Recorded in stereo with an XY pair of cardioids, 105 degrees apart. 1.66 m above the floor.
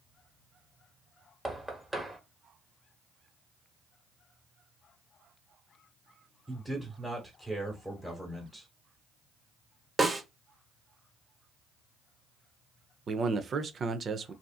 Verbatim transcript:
He did not care for government. We won the first contest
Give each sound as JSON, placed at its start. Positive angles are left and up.
{"t": 1.4, "sound": "knocking", "azimuth_deg": -5, "distance_m": 1.3}
{"t": 6.5, "sound": "a man speaking", "azimuth_deg": 10, "distance_m": 1.3}
{"t": 10.0, "sound": "a snare drum", "azimuth_deg": -20, "distance_m": 0.9}
{"t": 13.1, "sound": "a man speaking", "azimuth_deg": -40, "distance_m": 0.6}